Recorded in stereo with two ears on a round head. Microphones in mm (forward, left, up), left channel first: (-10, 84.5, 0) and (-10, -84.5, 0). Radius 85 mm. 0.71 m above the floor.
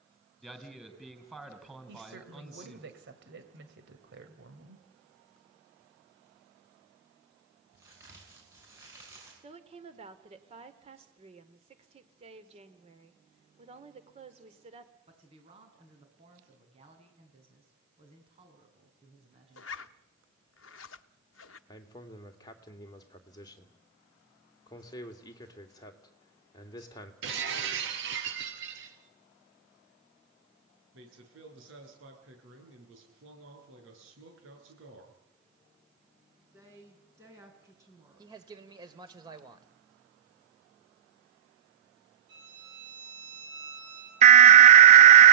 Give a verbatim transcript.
The idea of being fired upon he by an unseen... He certainly would have accepted it meant he declared war. So it came about that at five past three on the sixteenth day of January, with only the clothes we stood up... But to be robbed under the forms of legality and business was intolerable to his imagination. I informed them of Captain Nemo's proposition. Conseil was eager to accept, and this time... Mates had failed to satisfy Pickering and was flung off like a smoked-out cigar. Day, day after tomorrow. He has given me as much as I want.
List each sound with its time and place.
0.4 s a man speaking: 5° right (ahead or behind), 4.5 m
1.9 s a woman speaking: 65° right (ahead or behind), 4 m
7.7 s a crack: 15° right (ahead or behind), 8 m
9.4 s a woman speaking: 35° right (ahead or behind), 3 m
15.1 s a man speaking: 30° right (ahead or behind), 6.5 m
19.6 s a zipper: 80° left, 1.0 m
21.7 s a man speaking: 20° left (ahead or behind), 2.5 m
27.2 s breaking glass: 70° right (ahead or behind), 4 m
30.9 s a man speaking: 70° right (ahead or behind), 9.5 m
36.5 s a woman speaking: 15° right (ahead or behind), 6.5 m
38.2 s a man speaking: 25° right (ahead or behind), 2.5 m
42.3 s a violin: 60° right (ahead or behind), 8.5 m
44.2 s an alarm: 35° right (ahead or behind), 0.9 m